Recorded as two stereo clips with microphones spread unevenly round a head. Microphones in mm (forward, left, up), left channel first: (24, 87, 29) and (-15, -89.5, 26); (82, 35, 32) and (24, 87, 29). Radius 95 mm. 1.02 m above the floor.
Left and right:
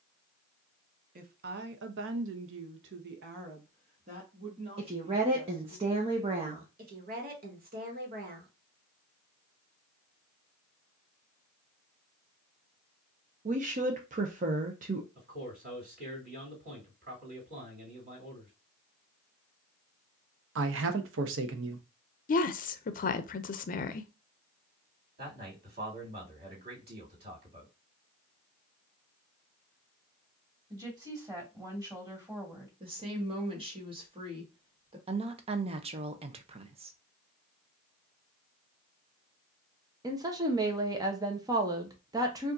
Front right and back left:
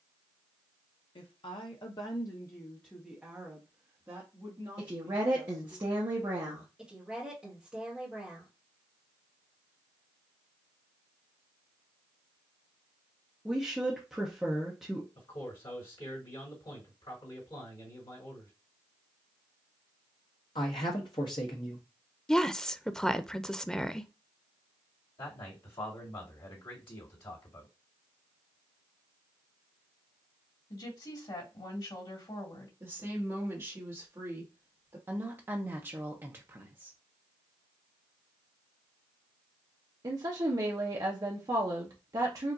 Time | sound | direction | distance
1.1 | a woman speaking | 60° right | 0.9 m
4.8 | a woman speaking | 165° right | 0.9 m
6.8 | a woman speaking | 135° right | 1.4 m
13.4 | a woman speaking | 135° right | 0.7 m
15.2 | a man speaking | 60° right | 2.5 m
20.6 | a man speaking | 90° right | 0.8 m
22.3 | a woman speaking | 40° left | 0.5 m
25.2 | a man speaking | 70° right | 2.5 m
30.7 | a woman speaking | 35° right | 2.5 m
32.8 | a woman speaking | 160° right | 1.8 m
35.1 | a woman speaking | 160° right | 0.7 m
40.0 | a woman speaking | 170° right | 0.8 m